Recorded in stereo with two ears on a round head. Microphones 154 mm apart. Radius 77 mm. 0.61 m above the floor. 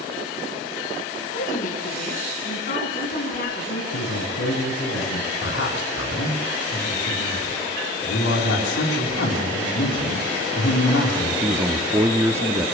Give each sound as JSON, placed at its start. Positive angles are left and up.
{"t": 1.3, "sound": "a woman speaking", "side_deg": 45, "distance_m": 6.5}
{"t": 3.9, "sound": "a man speaking", "side_deg": 80, "distance_m": 6.5}
{"t": 5.4, "sound": "a man speaking", "side_deg": 80, "distance_m": 6.5}
{"t": 11.4, "sound": "a man speaking", "side_deg": -15, "distance_m": 1.0}